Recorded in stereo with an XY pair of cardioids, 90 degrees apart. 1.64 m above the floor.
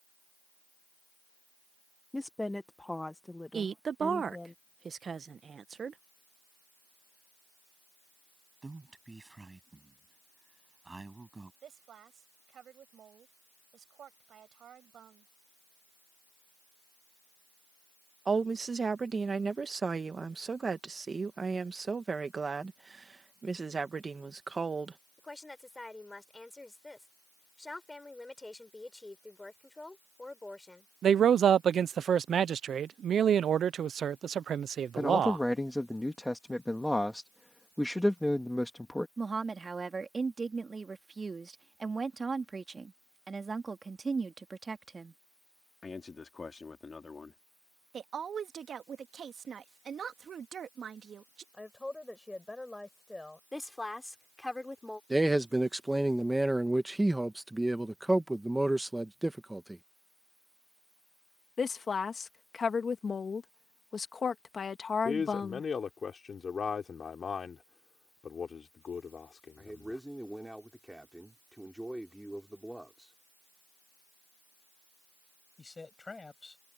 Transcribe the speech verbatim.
Miss Bennet paused a little. Eat the bark, then... his cousin answered. Don't be frightened. I will go. This flask, covered with mold, is corked by a tarred bung. Oh, Missus Aberdeen, I never saw you. I'm so glad to see you. I am so very glad. Missus Aberdeen was cold. The question that society must answer is this. Shall family limitation be achieved through birth control or abortion? They rose up against the first magistrate, merely in order to assert the supremacy of the Had law. Had all the writings of the New Testament been lost, we should have known the most important. Muhammad, however, indignantly refused and went on preaching, and his uncle continued to protect him. I answered this question with another one. They always dig out with a case knife, and not through dirt, mind you. I have told her that she had better lie still. This flask, covered with mold. Day has been explaining the manner in which he hopes to be able to cope with the motor sled's difficulty. This flask, covered with mold, was corked by a tarred These bung. and many other questions arise in my mind, but what is the good of asking I them? had risen and went out with the captain to enjoy a view of the bluffs. He set traps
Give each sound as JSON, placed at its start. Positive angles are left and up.
{"t": 2.1, "sound": "a woman speaking", "azimuth_deg": 10}
{"t": 3.5, "sound": "a woman speaking", "azimuth_deg": -50}
{"t": 8.6, "sound": "a man speaking", "azimuth_deg": -25}
{"t": 11.6, "sound": "a woman speaking", "azimuth_deg": -65}
{"t": 18.3, "sound": "a woman speaking", "azimuth_deg": -35}
{"t": 25.2, "sound": "a woman speaking", "azimuth_deg": 15}
{"t": 31.0, "sound": "a man speaking", "azimuth_deg": -60}
{"t": 35.0, "sound": "a man speaking", "azimuth_deg": 5}
{"t": 39.2, "sound": "a woman speaking", "azimuth_deg": -35}
{"t": 45.8, "sound": "a man speaking", "azimuth_deg": 30}
{"t": 47.9, "sound": "a woman speaking", "azimuth_deg": -60}
{"t": 51.5, "sound": "a woman speaking", "azimuth_deg": 10}
{"t": 53.5, "sound": "a woman speaking", "azimuth_deg": 10}
{"t": 55.1, "sound": "a man speaking", "azimuth_deg": -15}
{"t": 61.6, "sound": "a woman speaking", "azimuth_deg": 40}
{"t": 65.0, "sound": "a man speaking", "azimuth_deg": 45}
{"t": 69.6, "sound": "a man speaking", "azimuth_deg": -10}
{"t": 75.6, "sound": "a man speaking", "azimuth_deg": 25}